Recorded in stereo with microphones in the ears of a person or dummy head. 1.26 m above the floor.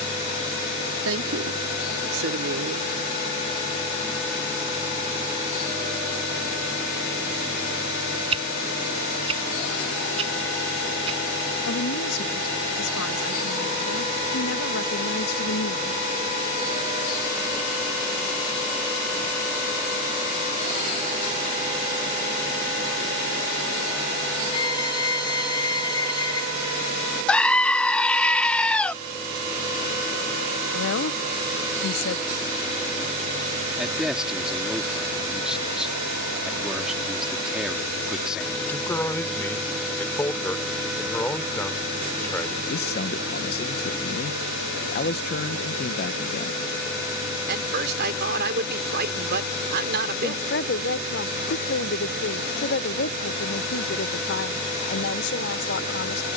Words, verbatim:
Thank you, Sylvie. Of amusement, as far as I can remember, he never recognized anyone. Well, he said. At best, he was a loafer and a nuisance. At worst, he was the terror of quicksand. Took her on his knee and told her in her own tongue to try. This sounded promising to me. Alice turned and came back again. At first I thought I would be frightened, but I'm not a bit. Spread the red cloth quickly into the tree so that the woodpecker may keep it at the fire. And then Sir Lancelot promised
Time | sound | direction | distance
1.1 | a woman speaking | 70° right (ahead or behind) | ?
8.3 | a whoosh | 30° right (ahead or behind) | ?
11.7 | a woman speaking | 75° left (ahead or behind) | ?
24.5 | a violin | 20° left (ahead or behind) | ?
27.3 | a scream | 10° left (ahead or behind) | ?
30.8 | a woman speaking | 75° left (ahead or behind) | ?
33.8 | a man speaking | centre (ahead or behind) | ?
38.6 | a man speaking | 15° left (ahead or behind) | ?
42.7 | a man speaking | 45° left (ahead or behind) | ?
47.5 | a man speaking | 55° right (ahead or behind) | ?
50.2 | a woman speaking | 70° left (ahead or behind) | ?
54.9 | a woman speaking | 60° left (ahead or behind) | ?